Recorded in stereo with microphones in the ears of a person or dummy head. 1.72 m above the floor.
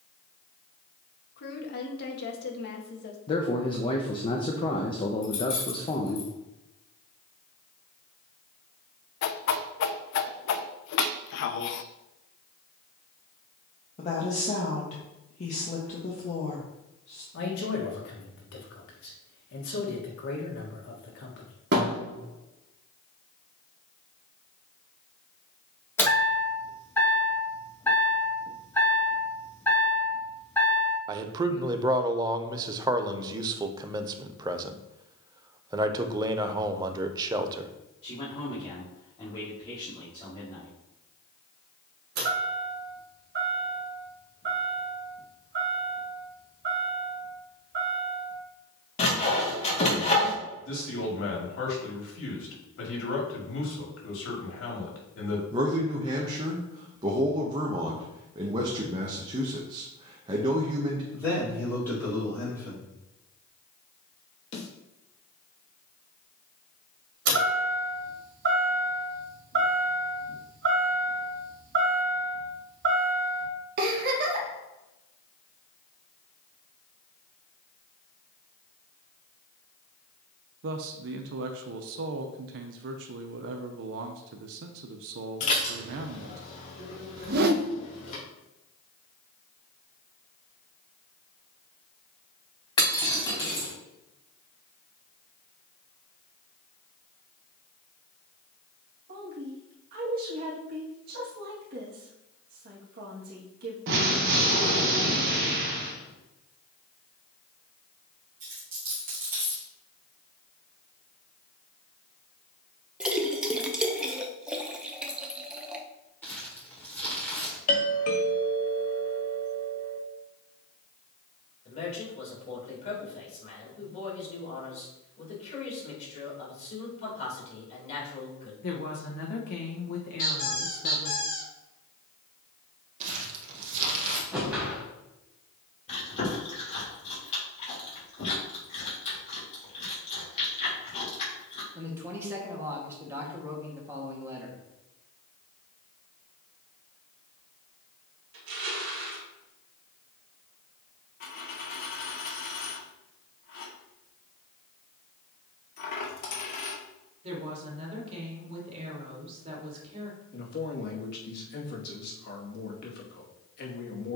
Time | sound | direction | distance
1.4 | a woman speaking | 65° left (ahead or behind) | 1.6 m
3.3 | a man speaking | 35° left (ahead or behind) | 0.7 m
5.2 | keys jangling | 65° left (ahead or behind) | 3 m
9.2 | a whoosh | 55° left (ahead or behind) | 0.5 m
14.0 | a woman speaking | 45° left (ahead or behind) | 1.4 m
17.3 | a man speaking | 55° left (ahead or behind) | 1.5 m
21.7 | a thud | 55° right (ahead or behind) | 1.8 m
26.0 | a chime | 20° left (ahead or behind) | 1.9 m
31.1 | a man speaking | 25° right (ahead or behind) | 0.5 m
38.0 | a man speaking | 35° left (ahead or behind) | 2.5 m
42.1 | a chime | 55° right (ahead or behind) | 1.7 m
49.0 | sawing | 40° left (ahead or behind) | 1.8 m
50.6 | a man speaking | 85° left | 2.5 m
55.5 | a man speaking | 25° right (ahead or behind) | 0.9 m
61.1 | a man speaking | 20° left (ahead or behind) | 3.5 m
64.5 | a snare drum | 45° left (ahead or behind) | 2.5 m
67.2 | a chime | 70° right (ahead or behind) | 3 m
73.8 | a giggle | 60° right (ahead or behind) | 1.5 m
80.6 | a man speaking | 65° right (ahead or behind) | 0.6 m
85.4 | dishes clattering | 45° left (ahead or behind) | 3 m
87.2 | a whoosh | 55° right (ahead or behind) | 0.7 m
92.8 | breaking glass | 20° left (ahead or behind) | 2.5 m
99.1 | a woman speaking | 55° right (ahead or behind) | 2 m
103.9 | an explosion | 55° right (ahead or behind) | 1.2 m
108.4 | a dropped coin | 35° right (ahead or behind) | 1.5 m
113.0 | a splash | 5° right (ahead or behind) | 0.8 m
116.2 | crumpling | 15° left (ahead or behind) | 1.8 m
117.7 | a doorbell | 35° left (ahead or behind) | 1.7 m
121.7 | a man speaking | 45° left (ahead or behind) | 3.5 m
128.6 | a woman speaking | 50° left (ahead or behind) | 1.2 m
130.2 | a squeak | 50° left (ahead or behind) | 2 m
133.0 | crumpling | 40° right (ahead or behind) | 1.4 m
134.3 | a whoosh | 5° right (ahead or behind) | 1.1 m
135.9 | chewing | 40° left (ahead or behind) | 3 m
141.8 | a man speaking | 15° right (ahead or behind) | 1.8 m
148.3 | crushing | 75° right (ahead or behind) | 1.9 m
151.2 | a dropped coin | 55° left (ahead or behind) | 1.9 m
157.2 | a woman speaking | 35° right (ahead or behind) | 2.5 m
160.3 | a man speaking | 65° left (ahead or behind) | 2 m